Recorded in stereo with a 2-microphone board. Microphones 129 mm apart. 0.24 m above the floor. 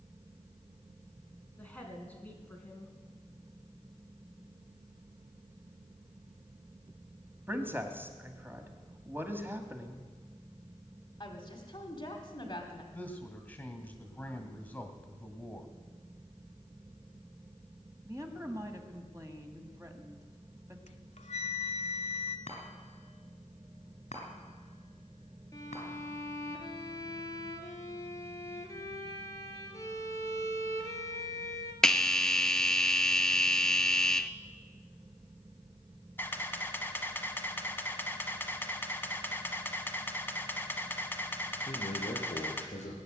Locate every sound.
1.6 s a woman speaking: 10° left (ahead or behind), 2.5 m
7.5 s a man speaking: 15° right (ahead or behind), 1.6 m
11.2 s a woman speaking: 35° left (ahead or behind), 1.7 m
12.9 s a man speaking: 15° left (ahead or behind), 1.7 m
18.1 s a woman speaking: 25° right (ahead or behind), 1.7 m
20.9 s a flute: 65° left (ahead or behind), 0.8 m
22.5 s a chime: 60° left (ahead or behind), 3.5 m
25.5 s a violin: 25° left (ahead or behind), 1.7 m
31.8 s a bell: 5° left (ahead or behind), 0.7 m
36.2 s a camera shutter: 15° left (ahead or behind), 1.3 m
41.7 s a man speaking: 60° left (ahead or behind), 7 m